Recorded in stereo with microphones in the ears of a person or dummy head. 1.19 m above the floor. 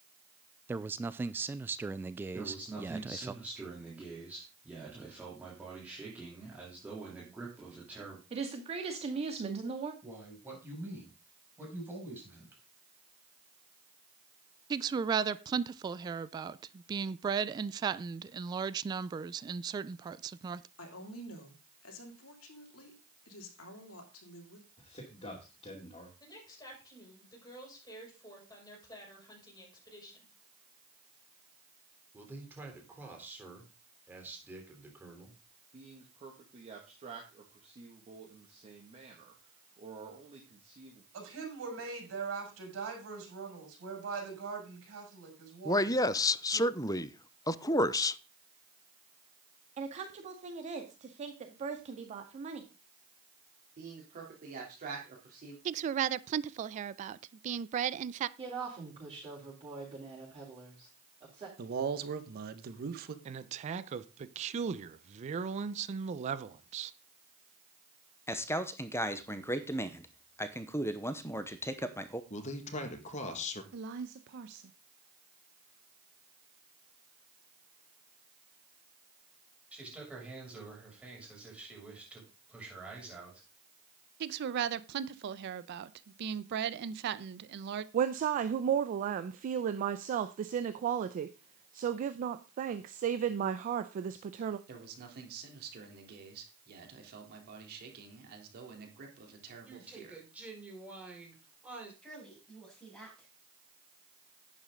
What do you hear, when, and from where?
0.7 s a man speaking: 10° right (ahead or behind), 0.5 m
2.3 s a man speaking: 10° right (ahead or behind), 3 m
8.3 s a woman speaking: 30° right (ahead or behind), 2 m
10.0 s a man speaking: 10° right (ahead or behind), 7 m
14.7 s a woman speaking: 25° right (ahead or behind), 0.6 m
20.8 s a woman speaking: 80° left, 3 m
24.8 s a man speaking: 35° left (ahead or behind), 2.5 m
26.2 s a woman speaking: 20° left (ahead or behind), 6.5 m
32.1 s a man speaking: 10° right (ahead or behind), 3.5 m
35.7 s a man speaking: 30° right (ahead or behind), 2.0 m
41.1 s a woman speaking: 85° right, 6.5 m
45.6 s a man speaking: 20° left (ahead or behind), 0.6 m
49.8 s a woman speaking: 35° right (ahead or behind), 1.9 m
53.8 s a man speaking: 45° right (ahead or behind), 3.5 m
55.6 s a woman speaking: 40° right (ahead or behind), 0.6 m
58.4 s a woman speaking: 30° right (ahead or behind), 4 m
61.6 s a man speaking: 55° right (ahead or behind), 1.5 m
63.2 s a man speaking: 35° right (ahead or behind), 0.9 m
68.3 s a man speaking: 15° left (ahead or behind), 0.9 m
72.3 s a man speaking: 40° left (ahead or behind), 1.9 m
73.7 s a woman speaking: 65° right (ahead or behind), 0.9 m
79.7 s a man speaking: 5° right (ahead or behind), 7 m
84.2 s a woman speaking: 65° right (ahead or behind), 0.9 m
87.9 s a woman speaking: 45° right (ahead or behind), 0.5 m
94.7 s a man speaking: 55° right (ahead or behind), 3.5 m
99.7 s a woman speaking: 10° right (ahead or behind), 5 m
102.0 s a woman speaking: 5° left (ahead or behind), 6.5 m